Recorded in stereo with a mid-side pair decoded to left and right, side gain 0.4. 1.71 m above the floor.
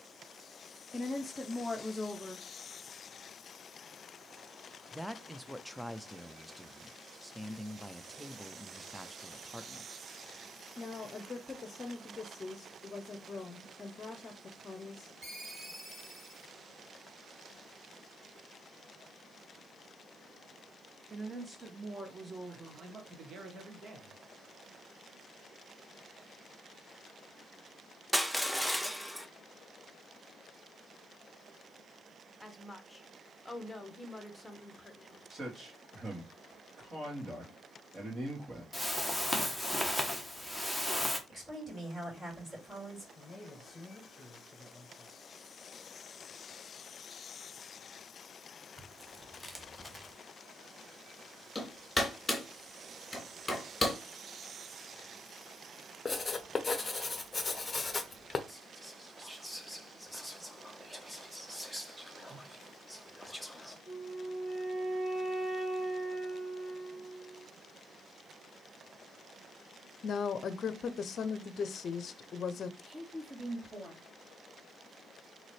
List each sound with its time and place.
0.9 s a woman speaking: 15° left, 0.7 m
4.9 s a man speaking: straight ahead, 0.6 m
10.8 s a woman speaking: 40° left, 0.9 m
15.2 s a ringtone: 35° right, 3.5 m
21.1 s a woman speaking: 20° right, 2.5 m
22.5 s a man speaking: 55° right, 1.5 m
28.1 s crushing: straight ahead, 0.6 m
32.4 s a woman speaking: 15° left, 1.3 m
35.3 s a man speaking: 35° right, 3 m
38.7 s a whoosh: straight ahead, 1.3 m
41.3 s a woman speaking: 30° right, 3.5 m
43.2 s a man speaking: 25° left, 1.7 m
48.8 s tearing paper: 10° right, 1.4 m
51.5 s hammering: 25° left, 3 m
56.0 s writing: 25° left, 1.0 m
58.5 s whispering: 10° right, 1.4 m
63.9 s a flute: 20° right, 3 m
70.0 s a woman speaking: 55° left, 0.6 m
72.8 s a woman speaking: 20° right, 3.5 m